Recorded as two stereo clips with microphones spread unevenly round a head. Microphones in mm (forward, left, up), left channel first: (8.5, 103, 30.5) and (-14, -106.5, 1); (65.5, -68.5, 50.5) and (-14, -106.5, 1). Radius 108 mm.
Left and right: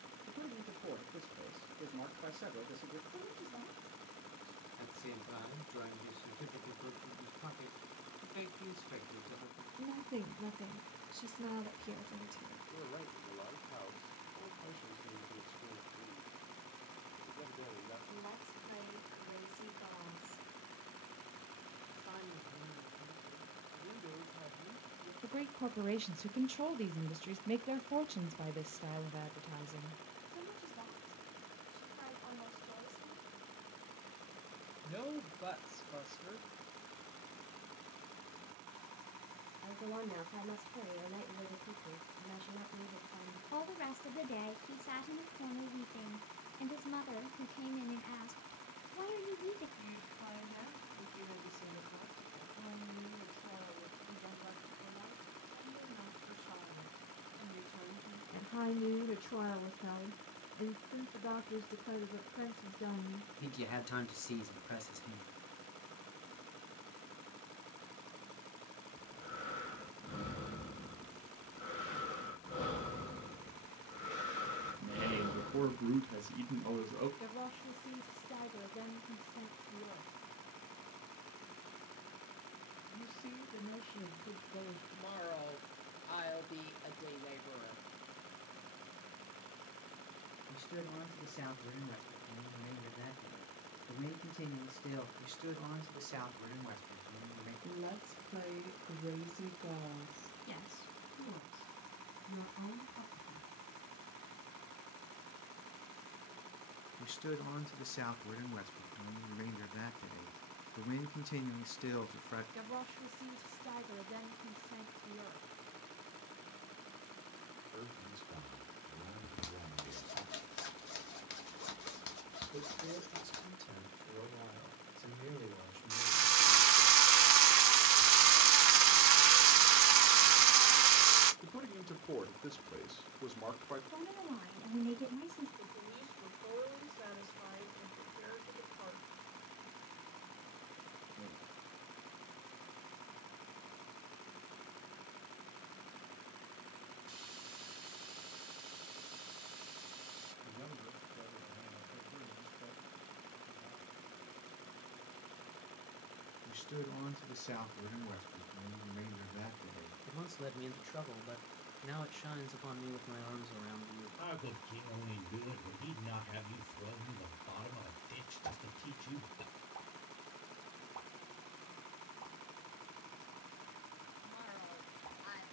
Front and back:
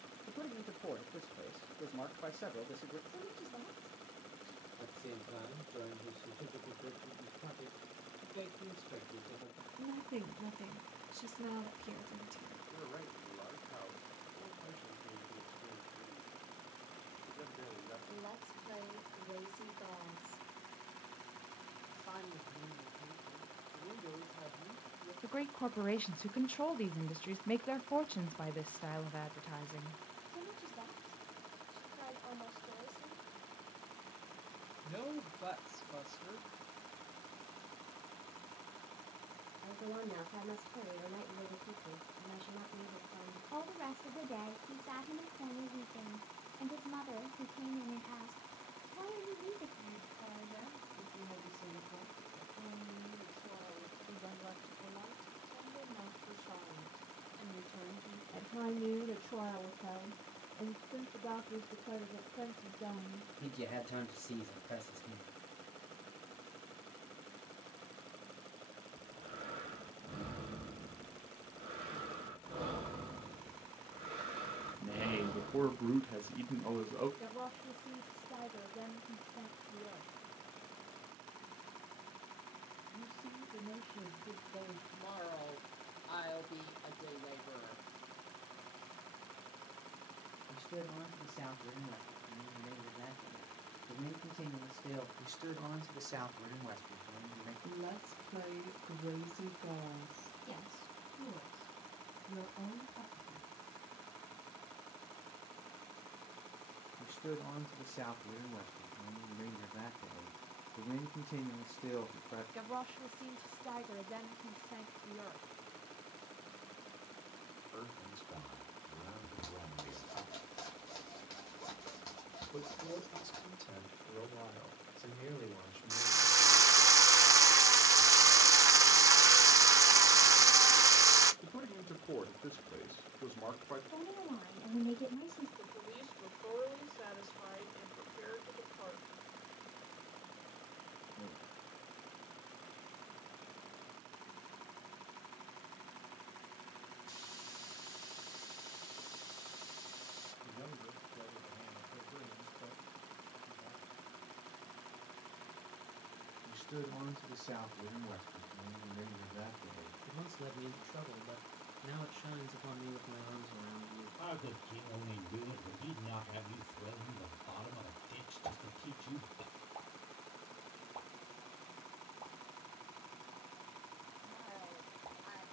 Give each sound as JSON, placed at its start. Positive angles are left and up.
{"t": 0.3, "sound": "a man speaking", "azimuth_deg": -45, "distance_m": 0.7}
{"t": 3.1, "sound": "a woman speaking", "azimuth_deg": -40, "distance_m": 1.2}
{"t": 4.8, "sound": "a man speaking", "azimuth_deg": 90, "distance_m": 1.8}
{"t": 9.8, "sound": "a woman speaking", "azimuth_deg": -165, "distance_m": 0.8}
{"t": 12.7, "sound": "a man speaking", "azimuth_deg": 35, "distance_m": 0.7}
{"t": 18.1, "sound": "a woman speaking", "azimuth_deg": -105, "distance_m": 1.4}
{"t": 21.9, "sound": "a man speaking", "azimuth_deg": -45, "distance_m": 1.5}
{"t": 25.2, "sound": "a woman speaking", "azimuth_deg": -30, "distance_m": 0.5}
{"t": 30.3, "sound": "a woman speaking", "azimuth_deg": -100, "distance_m": 1.4}
{"t": 34.8, "sound": "a woman speaking", "azimuth_deg": 10, "distance_m": 0.6}
{"t": 39.6, "sound": "a woman speaking", "azimuth_deg": -160, "distance_m": 0.6}
{"t": 43.5, "sound": "a woman speaking", "azimuth_deg": 95, "distance_m": 0.5}
{"t": 49.8, "sound": "a woman speaking", "azimuth_deg": 90, "distance_m": 1.6}
{"t": 52.3, "sound": "a woman speaking", "azimuth_deg": 135, "distance_m": 1.3}
{"t": 54.1, "sound": "a woman speaking", "azimuth_deg": -95, "distance_m": 1.4}
{"t": 58.3, "sound": "a woman speaking", "azimuth_deg": 85, "distance_m": 0.5}
{"t": 63.4, "sound": "a man speaking", "azimuth_deg": 70, "distance_m": 0.9}
{"t": 68.9, "sound": "breathing", "azimuth_deg": 140, "distance_m": 1.2}
{"t": 74.8, "sound": "a man speaking", "azimuth_deg": -65, "distance_m": 1.0}
{"t": 77.2, "sound": "a woman speaking", "azimuth_deg": 80, "distance_m": 0.6}
{"t": 82.9, "sound": "a woman speaking", "azimuth_deg": 135, "distance_m": 0.6}
{"t": 84.9, "sound": "a woman speaking", "azimuth_deg": 30, "distance_m": 0.6}
{"t": 90.5, "sound": "a man speaking", "azimuth_deg": 95, "distance_m": 0.9}
{"t": 95.2, "sound": "a man speaking", "azimuth_deg": -95, "distance_m": 1.2}
{"t": 97.6, "sound": "a woman speaking", "azimuth_deg": -155, "distance_m": 0.7}
{"t": 100.5, "sound": "a woman speaking", "azimuth_deg": 60, "distance_m": 1.2}
{"t": 107.0, "sound": "a man speaking", "azimuth_deg": 80, "distance_m": 0.6}
{"t": 112.5, "sound": "a woman speaking", "azimuth_deg": -55, "distance_m": 0.5}
{"t": 117.7, "sound": "a man speaking", "azimuth_deg": -40, "distance_m": 1.9}
{"t": 119.2, "sound": "a zipper", "azimuth_deg": 55, "distance_m": 0.6}
{"t": 122.5, "sound": "a man speaking", "azimuth_deg": -45, "distance_m": 1.6}
{"t": 125.9, "sound": "a drill", "azimuth_deg": -95, "distance_m": 0.6}
{"t": 131.4, "sound": "a man speaking", "azimuth_deg": 0, "distance_m": 0.7}
{"t": 133.9, "sound": "a woman speaking", "azimuth_deg": -20, "distance_m": 1.2}
{"t": 135.6, "sound": "a woman speaking", "azimuth_deg": -55, "distance_m": 2.0}
{"t": 141.2, "sound": "a man speaking", "azimuth_deg": -30, "distance_m": 0.8}
{"t": 147.1, "sound": "frying", "azimuth_deg": -25, "distance_m": 1.2}
{"t": 150.4, "sound": "a man speaking", "azimuth_deg": -25, "distance_m": 1.2}
{"t": 156.4, "sound": "a man speaking", "azimuth_deg": 120, "distance_m": 1.0}
{"t": 160.1, "sound": "a man speaking", "azimuth_deg": 165, "distance_m": 0.6}
{"t": 164.2, "sound": "a man speaking", "azimuth_deg": 25, "distance_m": 0.8}
{"t": 168.4, "sound": "a pop", "azimuth_deg": -120, "distance_m": 0.8}
{"t": 174.2, "sound": "a woman speaking", "azimuth_deg": 110, "distance_m": 0.7}